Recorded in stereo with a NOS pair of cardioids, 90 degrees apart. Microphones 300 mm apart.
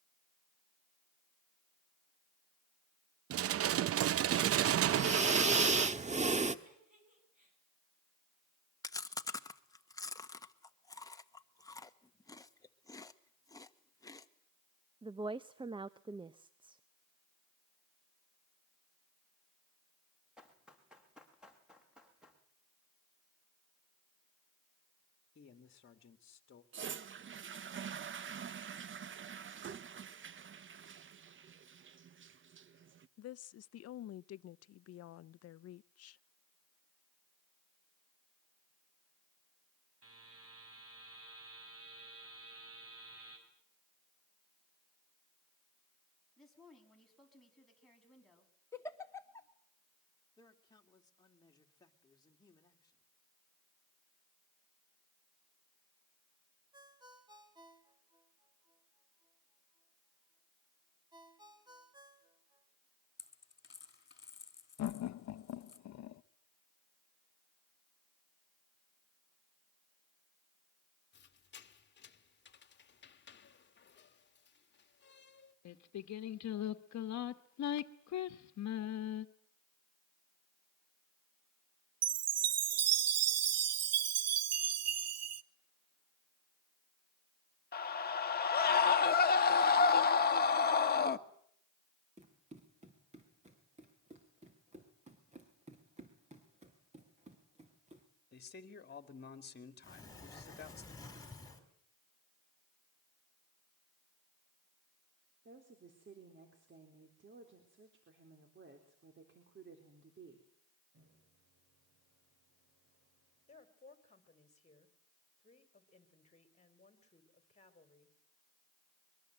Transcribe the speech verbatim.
The voice from out the mists. He and the sergeant stopped. This is the only dignity beyond their reach. This morning, when you spoke to me through the carriage window... There are countless unmeasured factors in human action. It's beginning to look a lot like Christmas. They stayed here all the monsoon time, which is about to Those of the city next day made diligent search for him in the woods, where they concluded him to be. There are four companies here, three of infantry and one troop of cavalry.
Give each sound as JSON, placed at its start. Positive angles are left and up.
{"t": 3.3, "sound": "dishes clattering", "azimuth_deg": -50, "distance_m": 0.6}
{"t": 4.9, "sound": "breathing", "azimuth_deg": -25, "distance_m": 1.3}
{"t": 6.7, "sound": "a giggle", "azimuth_deg": -25, "distance_m": 9.0}
{"t": 8.8, "sound": "chewing", "azimuth_deg": 10, "distance_m": 1.3}
{"t": 15.0, "sound": "a woman speaking", "azimuth_deg": -15, "distance_m": 0.7}
{"t": 20.4, "sound": "running footsteps", "azimuth_deg": 0, "distance_m": 6.5}
{"t": 25.4, "sound": "a man speaking", "azimuth_deg": 40, "distance_m": 2.0}
{"t": 26.7, "sound": "a toilet flushing", "azimuth_deg": -45, "distance_m": 0.8}
{"t": 33.2, "sound": "a woman speaking", "azimuth_deg": 60, "distance_m": 0.6}
{"t": 40.0, "sound": "a buzzer", "azimuth_deg": -50, "distance_m": 7.0}
{"t": 46.4, "sound": "a woman speaking", "azimuth_deg": 0, "distance_m": 7.5}
{"t": 48.7, "sound": "a giggle", "azimuth_deg": 10, "distance_m": 2.5}
{"t": 50.4, "sound": "a man speaking", "azimuth_deg": 15, "distance_m": 3.0}
{"t": 56.7, "sound": "a ringtone", "azimuth_deg": -15, "distance_m": 2.5}
{"t": 63.2, "sound": "a dropped coin", "azimuth_deg": 35, "distance_m": 3.5}
{"t": 64.8, "sound": "laughter", "azimuth_deg": 70, "distance_m": 1.0}
{"t": 71.1, "sound": "a squeak", "azimuth_deg": 40, "distance_m": 1.5}
{"t": 75.7, "sound": "singing", "azimuth_deg": 65, "distance_m": 1.3}
{"t": 82.0, "sound": "a chime", "azimuth_deg": -60, "distance_m": 0.8}
{"t": 87.7, "sound": "a scream", "azimuth_deg": 35, "distance_m": 1.7}
{"t": 92.2, "sound": "running footsteps", "azimuth_deg": -25, "distance_m": 5.0}
{"t": 98.3, "sound": "a man speaking", "azimuth_deg": 35, "distance_m": 2.5}
{"t": 99.8, "sound": "a sliding door", "azimuth_deg": 10, "distance_m": 5.5}
{"t": 105.5, "sound": "a woman speaking", "azimuth_deg": -40, "distance_m": 4.0}
{"t": 110.9, "sound": "a microwave", "azimuth_deg": -50, "distance_m": 5.5}
{"t": 113.5, "sound": "a woman speaking", "azimuth_deg": 25, "distance_m": 4.0}